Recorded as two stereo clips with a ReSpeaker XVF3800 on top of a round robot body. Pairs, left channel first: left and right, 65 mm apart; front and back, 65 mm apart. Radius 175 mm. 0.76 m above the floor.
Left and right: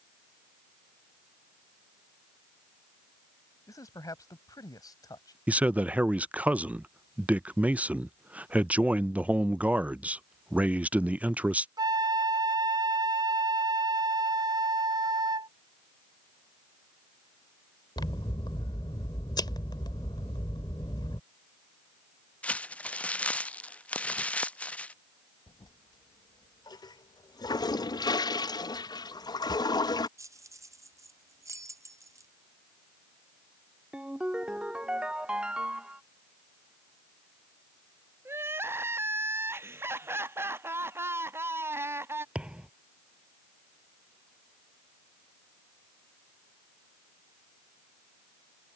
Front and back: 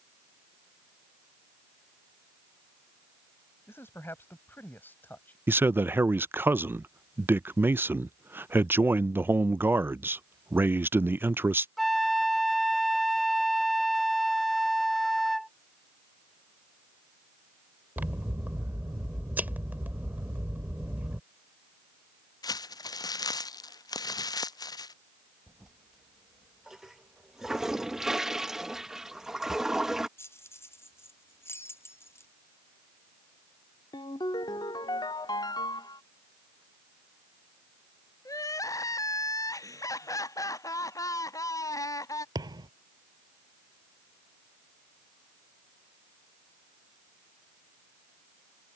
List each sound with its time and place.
3.7 s a man speaking: 55° left; by 5.4 s 65° left
5.5 s a man speaking: 145° right
11.8 s a flute: 90° right
18.0 s scissors: 110° left
22.4 s crumpling: 20° left
25.5 s a toilet flushing: 95° left
30.2 s keys jangling: 50° right
33.9 s a ringtone: 15° right
38.2 s crying: 35° right
42.4 s a thud: 165° right